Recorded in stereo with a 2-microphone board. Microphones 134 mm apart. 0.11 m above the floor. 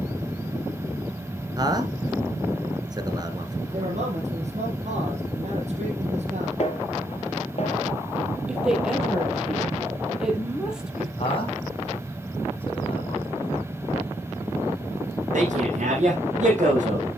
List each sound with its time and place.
1.6 s a man speaking: 30° right (ahead or behind), 1.4 m
3.7 s a man speaking: 60° right (ahead or behind), 3.5 m
6.6 s a snare drum: 50° left (ahead or behind), 2.5 m
8.5 s a woman speaking: 5° right (ahead or behind), 3.5 m
11.2 s a man speaking: 45° left (ahead or behind), 3 m
15.3 s a man speaking: 65° right (ahead or behind), 6.5 m